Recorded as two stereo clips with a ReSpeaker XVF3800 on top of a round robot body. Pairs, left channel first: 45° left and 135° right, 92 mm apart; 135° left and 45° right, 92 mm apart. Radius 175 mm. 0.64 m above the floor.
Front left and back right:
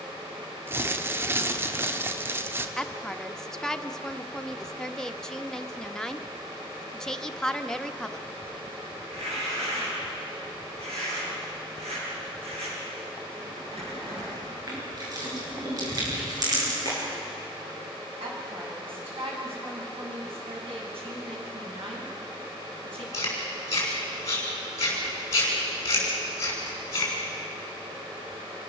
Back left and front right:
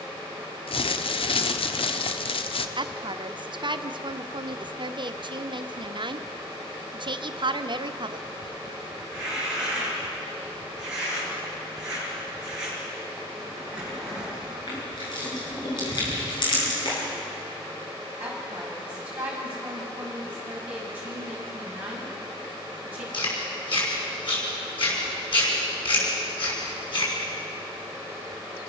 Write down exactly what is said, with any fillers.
F. Potter subscribed and sworn before me this third day of June nineteen oh nine. J. E. Potter, Notary Public. F. Potter subscribed and sworn before me this third day of June nineteen oh nine. J.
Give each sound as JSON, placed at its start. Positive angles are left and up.
{"t": 0.7, "sound": "crumpling", "azimuth_deg": 160, "distance_m": 1.0}
{"t": 2.8, "sound": "a woman speaking", "azimuth_deg": -40, "distance_m": 1.1}
{"t": 9.0, "sound": "tearing paper", "azimuth_deg": -130, "distance_m": 9.0}
{"t": 14.7, "sound": "crushing", "azimuth_deg": 175, "distance_m": 8.0}
{"t": 18.2, "sound": "a woman speaking", "azimuth_deg": -120, "distance_m": 6.5}
{"t": 23.1, "sound": "chewing", "azimuth_deg": 100, "distance_m": 6.0}